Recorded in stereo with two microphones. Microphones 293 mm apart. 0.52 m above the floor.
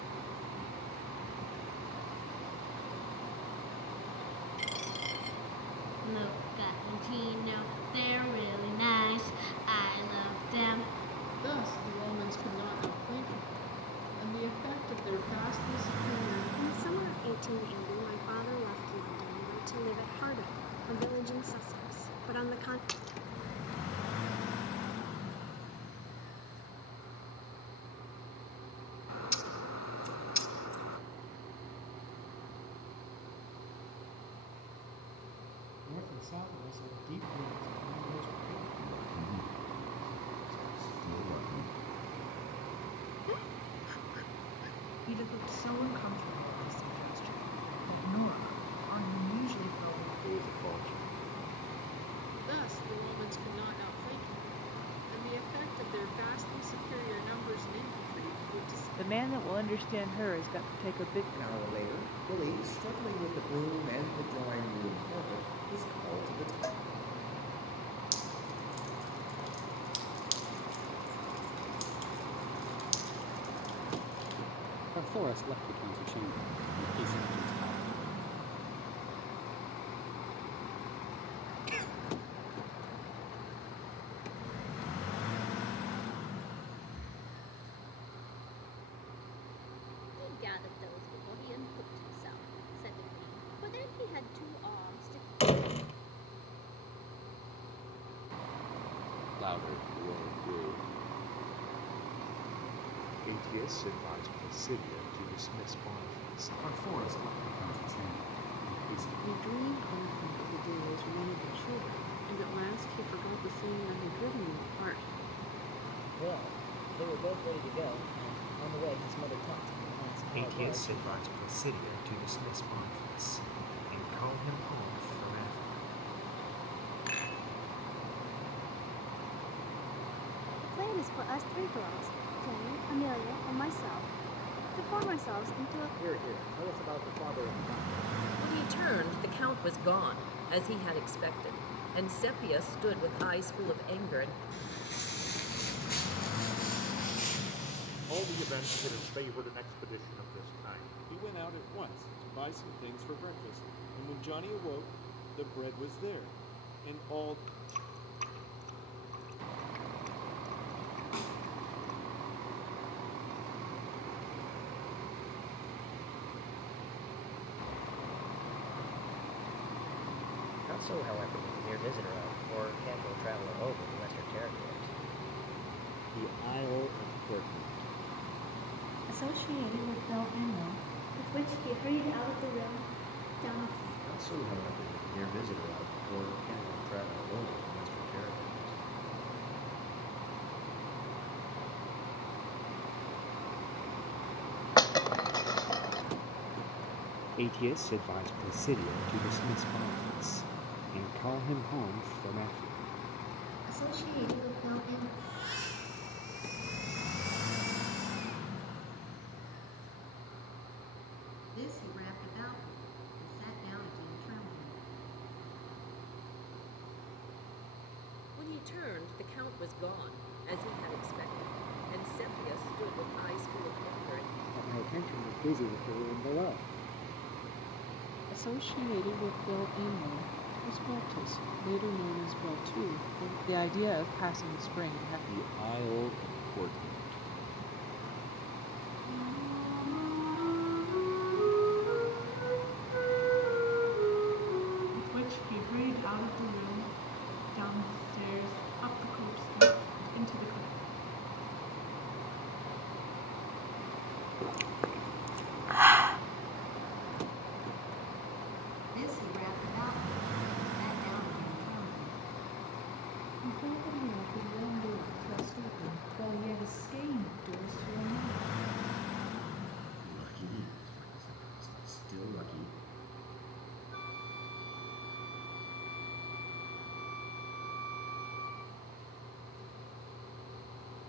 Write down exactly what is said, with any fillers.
Look at Antino, they're really nice. I love them. Thus, the Romans could not outflank him, and the effect of their fast disappeared. In the summer of eighteen eighty, my father left London and went to live at Hardham, a village in Sussex, but on the con- North and south of us are deep woods and all roads are paved. Mm-hmm. Feel lucky. Edith looked so uncomfortable at this suggestion that Nora, our unusually velvety gaze of fortune. Thus, the Romans could not outflank him, and the effect of their vastly superior numbers in infantry would dis- The man that will understand her has got to take a big... An hour later, Billy, struggling with the broom and the drawing room carpet, was called to the t- Carthoris leapt her towards the chamber and hastened to its top. He gathered those before he unhooked himself, said the Queen, for then he had two arms to... Louder the roaring grew. Aetius advised Placidia to dismiss Boniface. Carthoris leapt her towards the chamber and hastened. He dreamed often of the days when they had been children, and at last he forgot the saying that had driven them apart. Well, they were both ready to go, and on the way his mother talked to him and asked how Aetius it was. Aetius advised Placidia to dismiss Boniface and call him home from Africa. The plan is for us three girls, Jenny, Amelia, and myself, to form ourselves into a... Here, here, tell us about the father of Michael. When he turned, the Count was gone, as he had expected, and Sepia stood with eyes full of anger and... All the events would have favored an expedition of this kind. He went out at once to buy some things for breakfast, and when Johnny awoke, the bread was there, and all... Not so, however, with a mere visitor of, or casual traveler over, the Western Territories. The Isle of Portland. Associated with Bill Anlo, with which he hurried out of the room, down a... Not so, however, with a mere visitor of, or casual traveler over, the Western Territories. Aetius advised Placidia to dismiss Boniface and call him home from Africa. Associated with Bill Anlo. This he wrapped about with and sat down again trembling. When he turned, the Count was gone, as he had expected, and Sepia stood with eyes full of anger and... But my attention was busy with the room below. Associated with Bill Anlo was Beltus, later known as Beltu, the idea of passing the spring and having... The Isle of Portland. With which he hurried out of the room, down the stairs, up the coach steps, and into the country. This he wrapped about with and sat down again trembling. He thought that he had but one door thrust open, while he had a skein of doors to unlock. Lucky, Martin said to himself, still lucky.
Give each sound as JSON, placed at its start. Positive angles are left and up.
{"t": 4.6, "sound": "a dropped coin", "side_deg": 25, "distance_m": 0.9}
{"t": 6.0, "sound": "singing", "side_deg": -45, "distance_m": 2.0}
{"t": 11.4, "sound": "a woman speaking", "side_deg": 15, "distance_m": 7.5}
{"t": 16.6, "sound": "a woman speaking", "side_deg": 55, "distance_m": 1.2}
{"t": 22.9, "sound": "a splash", "side_deg": 0, "distance_m": 1.2}
{"t": 29.1, "sound": "a bird", "side_deg": 60, "distance_m": 2.5}
{"t": 35.9, "sound": "a man speaking", "side_deg": -25, "distance_m": 5.0}
{"t": 38.8, "sound": "a man speaking", "side_deg": -55, "distance_m": 3.5}
{"t": 43.3, "sound": "a giggle", "side_deg": 40, "distance_m": 0.5}
{"t": 45.1, "sound": "a woman speaking", "side_deg": 55, "distance_m": 3.0}
{"t": 50.2, "sound": "a man speaking", "side_deg": 25, "distance_m": 1.8}
{"t": 52.5, "sound": "a woman speaking", "side_deg": -40, "distance_m": 1.8}
{"t": 59.0, "sound": "a woman speaking", "side_deg": 5, "distance_m": 0.6}
{"t": 61.3, "sound": "a man speaking", "side_deg": -10, "distance_m": 7.5}
{"t": 66.6, "sound": "a cowbell", "side_deg": 10, "distance_m": 0.7}
{"t": 68.1, "sound": "dripping", "side_deg": -45, "distance_m": 3.0}
{"t": 74.9, "sound": "a man speaking", "side_deg": -20, "distance_m": 0.7}
{"t": 81.7, "sound": "a cough", "side_deg": -25, "distance_m": 1.3}
{"t": 87.0, "sound": "breathing", "side_deg": -35, "distance_m": 4.5}
{"t": 90.2, "sound": "a woman speaking", "side_deg": 35, "distance_m": 1.7}
{"t": 95.4, "sound": "a door slam", "side_deg": 20, "distance_m": 1.7}
{"t": 99.4, "sound": "a man speaking", "side_deg": -15, "distance_m": 1.3}
{"t": 103.2, "sound": "a man speaking", "side_deg": -10, "distance_m": 1.7}
{"t": 106.6, "sound": "a man speaking", "side_deg": 10, "distance_m": 4.5}
{"t": 109.2, "sound": "a woman speaking", "side_deg": 45, "distance_m": 1.2}
{"t": 116.2, "sound": "a man speaking", "side_deg": 20, "distance_m": 1.9}
{"t": 120.3, "sound": "a man speaking", "side_deg": -60, "distance_m": 2.0}
{"t": 127.1, "sound": "a rattle", "side_deg": 70, "distance_m": 1.6}
{"t": 130.6, "sound": "a woman speaking", "side_deg": 10, "distance_m": 1.1}
{"t": 136.0, "sound": "a man speaking", "side_deg": -10, "distance_m": 1.2}
{"t": 138.4, "sound": "a woman speaking", "side_deg": 50, "distance_m": 1.6}
{"t": 144.5, "sound": "footsteps", "side_deg": 35, "distance_m": 9.0}
{"t": 148.1, "sound": "a man speaking", "side_deg": -10, "distance_m": 1.7}
{"t": 151.1, "sound": "a man speaking", "side_deg": 20, "distance_m": 1.6}
{"t": 157.5, "sound": "a running tap", "side_deg": -25, "distance_m": 3.0}
{"t": 161.1, "sound": "a snare drum", "side_deg": -65, "distance_m": 4.5}
{"t": 167.7, "sound": "breathing", "side_deg": 65, "distance_m": 4.0}
{"t": 170.7, "sound": "a man speaking", "side_deg": -5, "distance_m": 1.7}
{"t": 176.1, "sound": "a man speaking", "side_deg": 30, "distance_m": 0.9}
{"t": 179.1, "sound": "a woman speaking", "side_deg": -5, "distance_m": 3.0}
{"t": 181.2, "sound": "a woman speaking", "side_deg": 10, "distance_m": 8.5}
{"t": 184.1, "sound": "a man speaking", "side_deg": 0, "distance_m": 9.0}
{"t": 194.8, "sound": "breaking glass", "side_deg": 15, "distance_m": 0.6}
{"t": 197.4, "sound": "a man speaking", "side_deg": 20, "distance_m": 0.8}
{"t": 203.7, "sound": "a woman speaking", "side_deg": 55, "distance_m": 3.5}
{"t": 205.2, "sound": "a baby crying", "side_deg": -85, "distance_m": 9.5}
{"t": 211.6, "sound": "a woman speaking", "side_deg": 40, "distance_m": 6.5}
{"t": 218.4, "sound": "a woman speaking", "side_deg": 35, "distance_m": 1.7}
{"t": 224.6, "sound": "a man speaking", "side_deg": 35, "distance_m": 0.7}
{"t": 228.3, "sound": "a woman speaking", "side_deg": 15, "distance_m": 0.9}
{"t": 233.4, "sound": "a woman speaking", "side_deg": 15, "distance_m": 0.6}
{"t": 235.3, "sound": "a man speaking", "side_deg": 20, "distance_m": 0.7}
{"t": 239.1, "sound": "a flute", "side_deg": -65, "distance_m": 8.0}
{"t": 244.9, "sound": "a woman speaking", "side_deg": -75, "distance_m": 5.5}
{"t": 249.6, "sound": "a cowbell", "side_deg": -60, "distance_m": 0.6}
{"t": 254.4, "sound": "a pop", "side_deg": -5, "distance_m": 1.0}
{"t": 258.9, "sound": "a woman speaking", "side_deg": -75, "distance_m": 6.0}
{"t": 263.4, "sound": "a woman speaking", "side_deg": 25, "distance_m": 8.0}
{"t": 270.0, "sound": "a man speaking", "side_deg": -45, "distance_m": 8.0}
{"t": 273.9, "sound": "a flute", "side_deg": -40, "distance_m": 5.5}